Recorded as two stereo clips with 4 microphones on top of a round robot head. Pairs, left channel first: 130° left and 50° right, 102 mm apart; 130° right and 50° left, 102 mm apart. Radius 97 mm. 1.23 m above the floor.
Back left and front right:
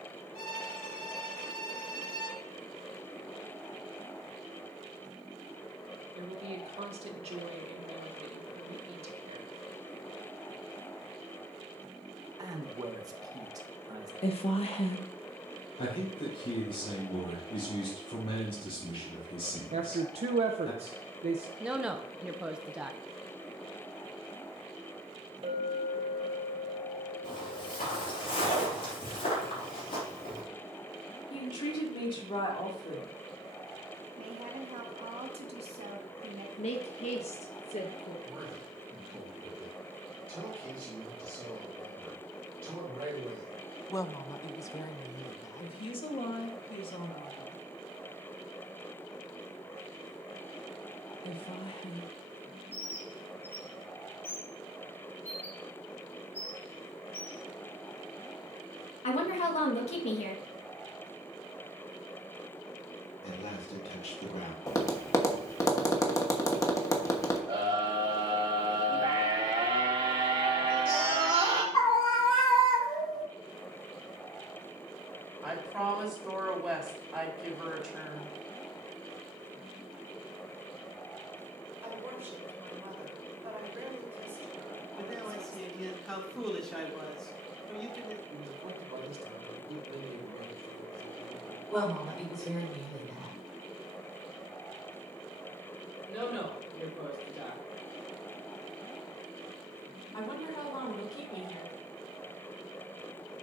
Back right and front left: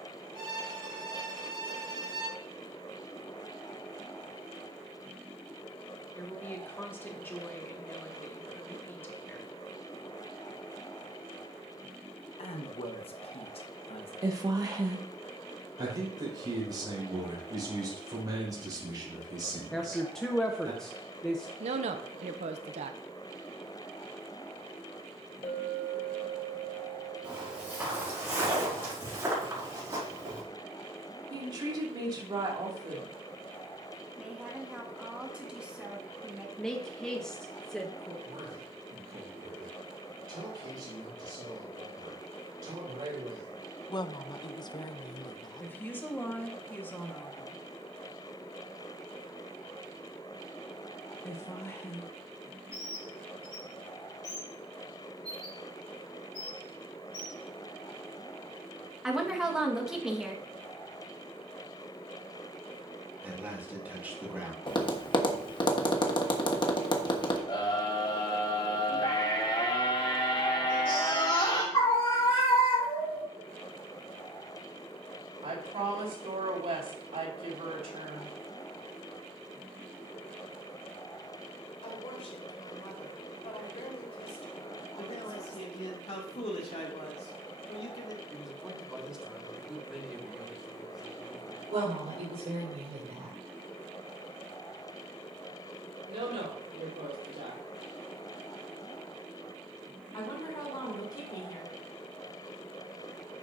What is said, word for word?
There will be a constant joy in knowing that you are being taken care of. And where is Pete? If I had... I think that here the same word is used for man's dismission of his sins. After two efforts, they... No, no, interposed the dot. He entreated me to write often. May heaven help all to do so. Make haste, said Courtwood. Tell Casey not to settle the matter. Tell him right away. Well, Mama, it was very mean of that. If he's alive, he is on our way. If I had... I wonder how long they'll keep me here. At last it touched the ground. I promised Dora West I'd give her a turn. I worshipped my mother, but I rarely kissed her. But now I see again how foolish I was. Well, you can let me report about this time. Well, Mama, it was very mean of that. No, no, you're supposed to die. I wonder how long they'll keep me here.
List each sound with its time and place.
0.3 s a violin: 95° left, 5 m
6.2 s a woman speaking: 65° right, 1.8 m
12.4 s a man speaking: 105° right, 1.2 m
14.2 s a woman speaking: 105° left, 1.3 m
15.8 s a man speaking: 100° left, 4.5 m
19.7 s a woman speaking: 45° right, 0.7 m
21.6 s a woman speaking: 30° left, 0.5 m
25.4 s a clink: 85° right, 4.5 m
27.2 s footsteps: 125° left, 5 m; by 30.4 s 105° left, 6.5 m
31.3 s a woman speaking: 95° left, 2.5 m
34.2 s a woman speaking: 30° right, 1.6 m
36.6 s a woman speaking: 145° left, 1.3 m
38.2 s a man speaking: 20° left, 2.5 m
43.9 s a woman speaking: 170° right, 0.7 m
45.6 s a woman speaking: 160° left, 1.5 m
51.2 s a woman speaking: 165° left, 1.4 m
52.7 s a bird: 160° right, 3 m
59.0 s a woman speaking: 135° left, 1.5 m
63.2 s a man speaking: 120° left, 1.9 m
64.7 s tapping: 170° right, 1.3 m
67.5 s a scream: 90° right, 3.5 m
71.7 s a scream: straight behind, 4.5 m
75.4 s a woman speaking: 35° left, 3.5 m
81.8 s a woman speaking: 115° right, 3.5 m
85.0 s a man speaking: 145° right, 2.5 m
88.3 s a man speaking: 35° right, 1.9 m
91.7 s a woman speaking: 40° left, 3 m
96.1 s a woman speaking: 50° left, 4.5 m
100.1 s a woman speaking: straight behind, 4 m